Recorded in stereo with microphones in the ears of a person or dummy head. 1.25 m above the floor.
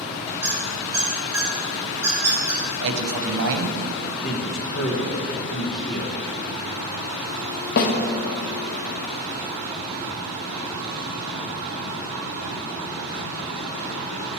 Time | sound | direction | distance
0.4 | a squeak | 15° right (ahead or behind) | 2 m
2.8 | a man speaking | 65° right (ahead or behind) | 0.7 m
4.2 | a man speaking | 50° left (ahead or behind) | 1.1 m
7.8 | a snare drum | 55° left (ahead or behind) | 0.8 m